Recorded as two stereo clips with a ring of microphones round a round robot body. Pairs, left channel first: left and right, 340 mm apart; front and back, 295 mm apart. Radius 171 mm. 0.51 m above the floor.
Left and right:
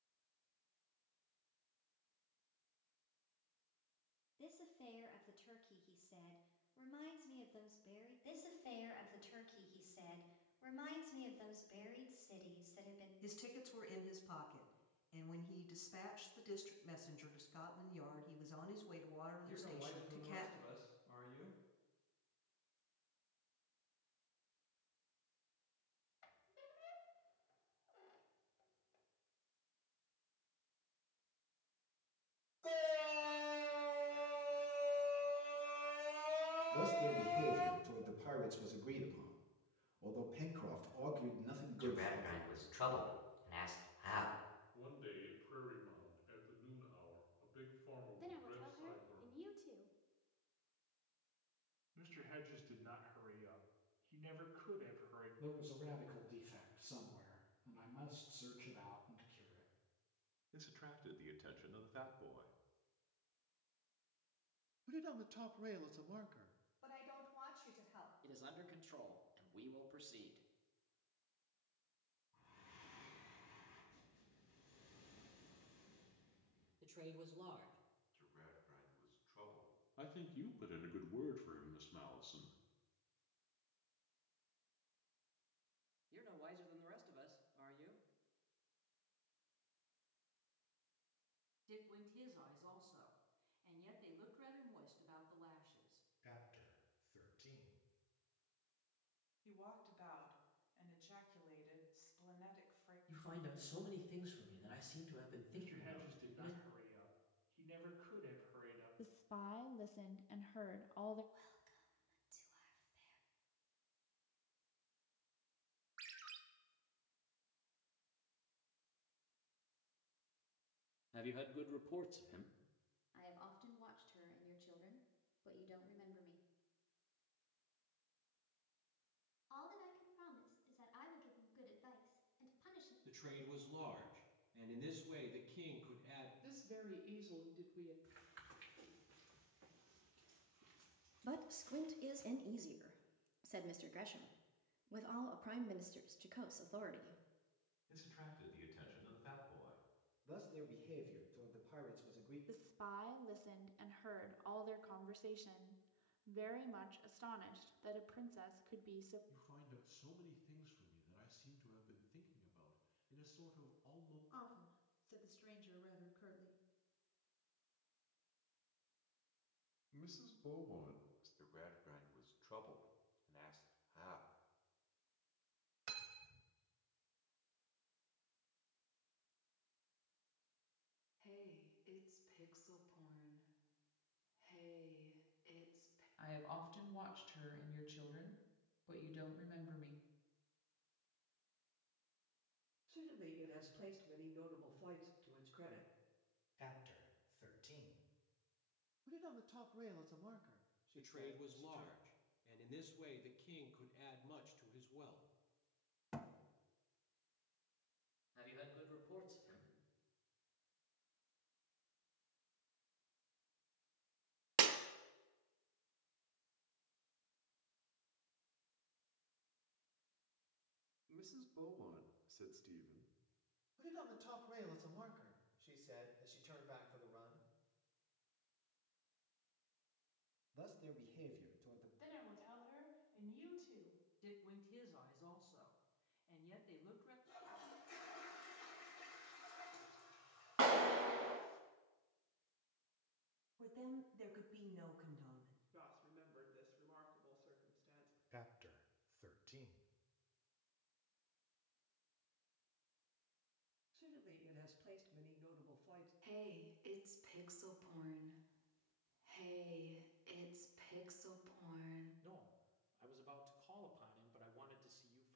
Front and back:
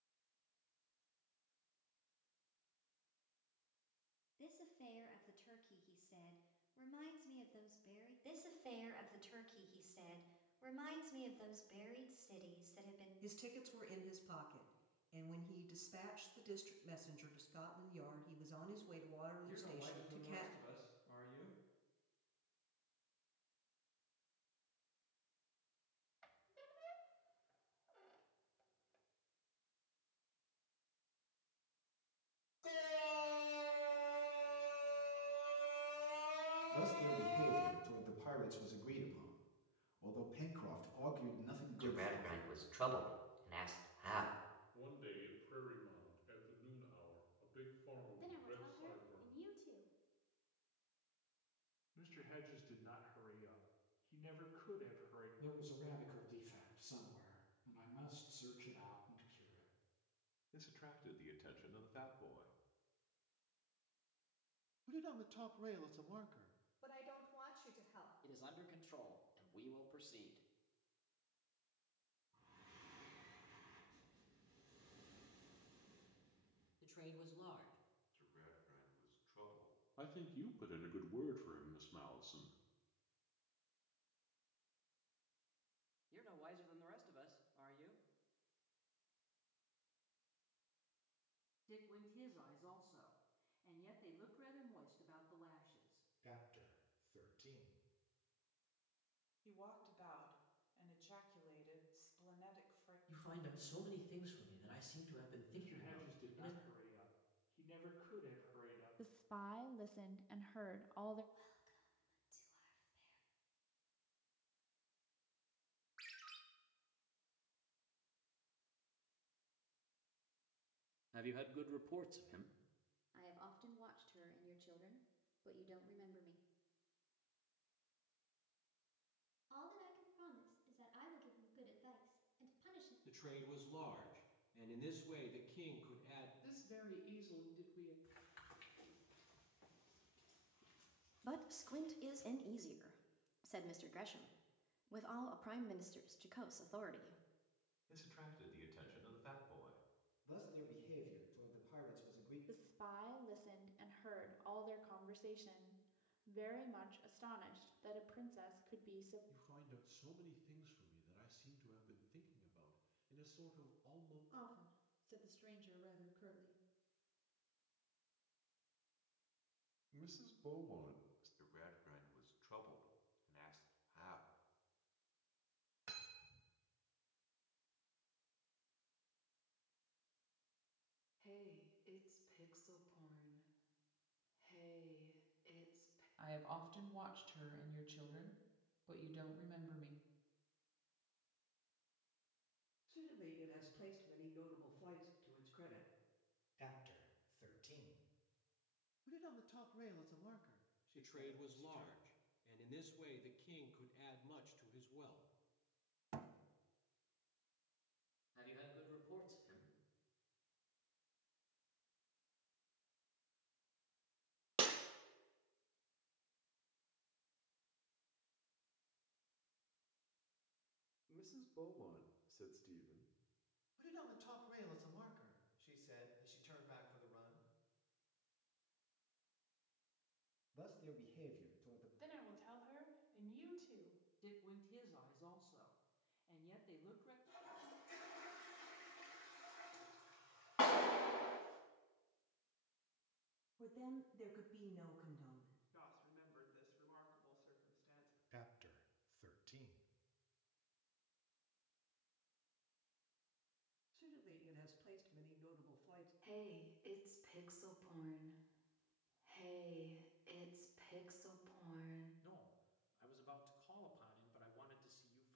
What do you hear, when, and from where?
4.4 s a woman speaking: 30° left, 1.2 m
8.2 s a woman speaking: 95° left, 3.5 m
13.2 s a woman speaking: 120° left, 2.5 m
19.5 s a man speaking: 40° left, 2.5 m
26.2 s a squeak: 90° left, 1.9 m
32.6 s a shout: 5° left, 3.5 m
36.7 s a man speaking: 30° right, 3.5 m
41.8 s a man speaking: 95° left, 5 m
44.7 s a man speaking: 55° left, 6 m
48.2 s a woman speaking: straight ahead, 1.6 m
52.0 s a man speaking: 45° right, 3 m
55.4 s a man speaking: 5° right, 4 m
60.5 s a man speaking: 50° right, 1.2 m
64.9 s a man speaking: 125° right, 0.7 m
66.8 s a woman speaking: 70° left, 1.9 m
68.2 s a man speaking: 65° right, 1.2 m
72.3 s breathing: 105° left, 5.5 m
76.8 s a man speaking: 20° right, 1.9 m
78.1 s a man speaking: 40° left, 5.5 m
80.0 s a man speaking: 65° left, 1.1 m
86.1 s a man speaking: 95° right, 1.3 m
91.7 s a woman speaking: 80° right, 3.5 m
96.2 s a man speaking: 110° left, 6.5 m
99.5 s a woman speaking: 70° left, 3 m
103.1 s a man speaking: 35° left, 4 m
105.5 s a man speaking: 55° right, 4 m
109.0 s a woman speaking: 80° left, 0.6 m
111.3 s whispering: 70° right, 4 m
116.0 s a ringtone: 90° right, 0.8 m
121.1 s a man speaking: 145° left, 0.8 m
123.1 s a woman speaking: 105° left, 1.3 m
129.5 s a woman speaking: 115° left, 4 m
133.1 s a man speaking: 35° right, 3 m
136.4 s a woman speaking: 30° right, 1.5 m
138.0 s footsteps: 30° right, 5 m; by 142.2 s 60° right, 3 m
141.2 s a woman speaking: 90° right, 0.9 m
147.9 s a man speaking: 90° left, 6 m
150.2 s a man speaking: 5° right, 5 m
152.5 s a woman speaking: 120° right, 0.9 m
159.3 s a man speaking: 130° left, 2.0 m
164.3 s a woman speaking: 120° left, 3 m
169.9 s a man speaking: 115° left, 2.5 m
171.4 s a man speaking: 15° left, 1.6 m
175.9 s cutlery clinking: 100° right, 1.5 m
181.2 s a woman speaking: 70° left, 2 m
186.2 s a woman speaking: 105° left, 3 m
192.9 s a man speaking: 45° right, 1.7 m
196.6 s a man speaking: 60° left, 4.5 m
199.1 s a man speaking: 20° right, 0.7 m
201.0 s a man speaking: 40° left, 1.3 m
206.1 s a thud: straight behind, 0.9 m
208.3 s a man speaking: 40° left, 6 m
214.6 s breaking glass: 105° right, 1.0 m
221.1 s a man speaking: 80° right, 1.2 m
223.8 s a man speaking: 10° right, 3.5 m
230.5 s a man speaking: 85° right, 2 m
232.0 s a woman speaking: 90° left, 5 m
234.2 s a woman speaking: 65° left, 1.5 m
237.2 s a toilet flushing: 45° left, 3 m
240.6 s a clap: 35° right, 3 m
243.6 s a woman speaking: 90° right, 2 m
245.7 s a woman speaking: 15° right, 5 m
248.3 s a man speaking: 170° right, 0.9 m
253.9 s a man speaking: 135° right, 1.1 m
256.2 s a woman speaking: 100° right, 1.3 m
262.2 s a man speaking: 25° right, 1.7 m